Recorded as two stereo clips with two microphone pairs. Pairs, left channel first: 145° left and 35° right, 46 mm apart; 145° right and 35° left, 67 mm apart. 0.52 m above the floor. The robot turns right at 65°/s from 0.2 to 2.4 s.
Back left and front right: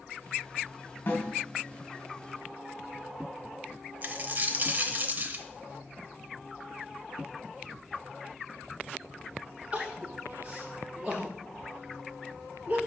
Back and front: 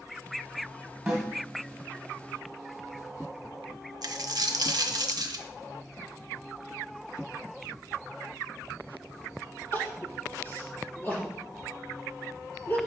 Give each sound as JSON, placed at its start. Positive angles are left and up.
{"t": 1.1, "sound": "a snare drum", "azimuth_deg": 110, "distance_m": 2.5}
{"t": 4.0, "sound": "a dropped coin", "azimuth_deg": 15, "distance_m": 0.8}
{"t": 9.7, "sound": "crying", "azimuth_deg": -95, "distance_m": 4.0}